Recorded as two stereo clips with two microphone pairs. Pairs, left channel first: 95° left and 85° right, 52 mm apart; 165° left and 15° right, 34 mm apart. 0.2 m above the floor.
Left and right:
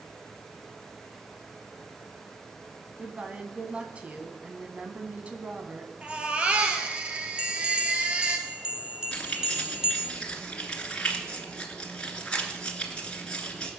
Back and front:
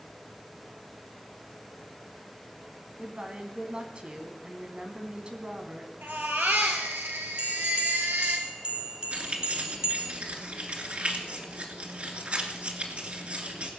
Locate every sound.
3.0 s a woman speaking: 40° right, 1.4 m
6.0 s a baby crying: 20° right, 1.8 m
7.4 s a bell: 25° right, 1.4 m
9.1 s keys jangling: 25° left, 2 m